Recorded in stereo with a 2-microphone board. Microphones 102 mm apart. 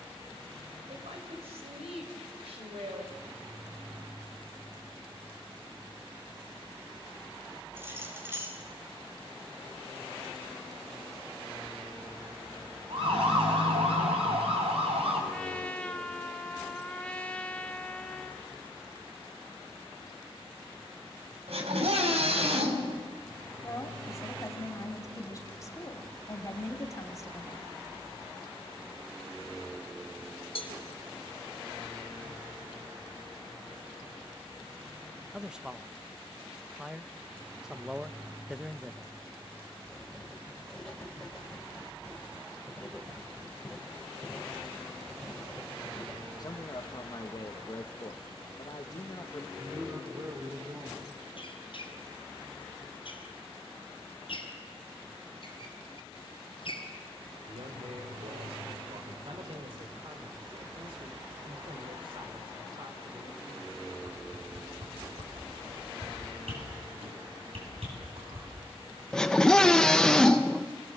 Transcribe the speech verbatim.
If I could sleep, she wailed. Well, he said a cousin and I went to the district school and had many good times together. Others followed, higher, some lower, hither and thither. Somewhere upon my way it broke forth, but I do not remember where we were going. The young man was walking simultaneously across a pedestrian street in pregnant silence in response to the woman's name.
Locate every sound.
0.9 s a woman speaking: 80° right, 5.5 m; by 3.1 s 70° right (ahead or behind), 6 m
7.8 s keys jangling: 25° right (ahead or behind), 4 m
12.9 s a siren: 65° right (ahead or behind), 7.5 m; by 15.2 s 75° right (ahead or behind), 5.5 m
15.3 s a trumpet: 10° left (ahead or behind), 1.2 m
21.5 s a scream: 80° right, 5.5 m
23.6 s a woman speaking: 35° left (ahead or behind), 2.5 m
30.6 s a cowbell: 65° left (ahead or behind), 3.5 m
35.3 s a man speaking: 5° right (ahead or behind), 0.7 m
39.9 s writing: 5° left (ahead or behind), 3.5 m
46.4 s a man speaking: 40° left (ahead or behind), 1.1 m
49.6 s a man speaking: 25° right (ahead or behind), 4 m
51.4 s a squeak: 55° left (ahead or behind), 3 m
57.5 s a man speaking: 80° right, 4 m
59.2 s a man speaking: 60° right (ahead or behind), 3.5 m
64.0 s a whoosh: 80° right, 9.5 m
69.1 s a scream: 5° left (ahead or behind), 0.8 m